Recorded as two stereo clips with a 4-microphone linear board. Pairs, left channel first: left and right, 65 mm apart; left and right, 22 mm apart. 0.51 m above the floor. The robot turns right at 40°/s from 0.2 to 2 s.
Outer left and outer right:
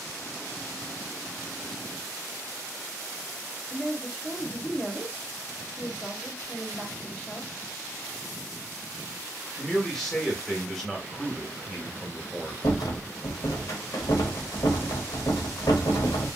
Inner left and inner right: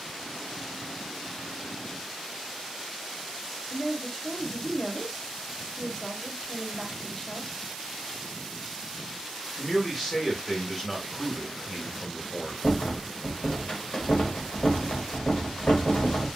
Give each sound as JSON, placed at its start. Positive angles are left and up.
{"t": 3.7, "sound": "a woman speaking", "side_deg": 20, "distance_m": 1.3}
{"t": 9.5, "sound": "a man speaking", "side_deg": 5, "distance_m": 1.2}
{"t": 12.6, "sound": "a rattle", "side_deg": 70, "distance_m": 1.3}